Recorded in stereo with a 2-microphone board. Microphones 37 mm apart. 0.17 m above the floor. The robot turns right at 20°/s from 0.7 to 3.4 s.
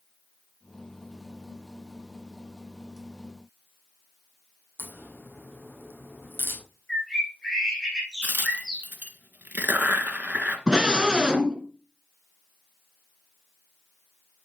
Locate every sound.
4.8 s a crack: 80° left, 3.5 m
6.9 s a bird: 15° left (ahead or behind), 5 m
8.2 s a crack: 55° right (ahead or behind), 1.8 m
10.7 s a scream: 20° right (ahead or behind), 2.5 m